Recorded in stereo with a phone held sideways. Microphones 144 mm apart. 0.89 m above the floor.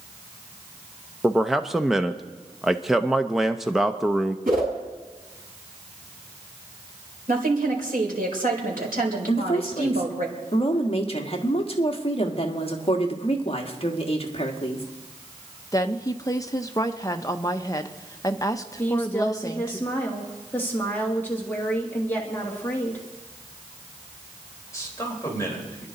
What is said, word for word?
For perhaps a minute, I kept my glance about the room. Nothing can exceed the excitement attendant upon a steamboat race. The Roman matron had much more freedom than was accorded the Greek wife during the age of Pericles. Then he placed his right hand on my head and asked for a blessing. You still see his smile, the smile which is wary and yet not afraid. Stop a minute.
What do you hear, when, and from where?
1.2 s a man speaking: centre (ahead or behind), 0.6 m
4.5 s a whoosh: 90° right, 4.5 m
7.3 s a woman speaking: 80° right, 3.5 m
9.3 s a woman speaking: 40° left (ahead or behind), 1.7 m
15.7 s a woman speaking: 25° left (ahead or behind), 0.8 m
18.8 s a woman speaking: 15° left (ahead or behind), 1.9 m
24.7 s a man speaking: 20° left (ahead or behind), 4 m